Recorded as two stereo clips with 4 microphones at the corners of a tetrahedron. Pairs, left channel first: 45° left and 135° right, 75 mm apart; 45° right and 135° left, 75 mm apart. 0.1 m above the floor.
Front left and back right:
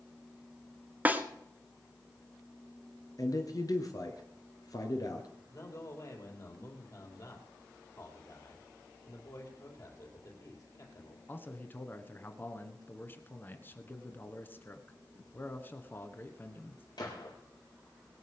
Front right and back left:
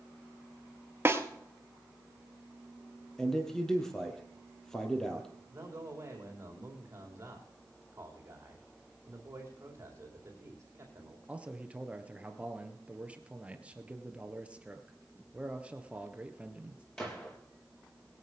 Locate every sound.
1.1 s a snare drum: 170° left, 1.4 m
3.2 s a man speaking: 35° left, 2.5 m
5.5 s a man speaking: 85° left, 4 m
11.3 s a man speaking: 80° left, 1.4 m
17.0 s a gunshot: 30° left, 4 m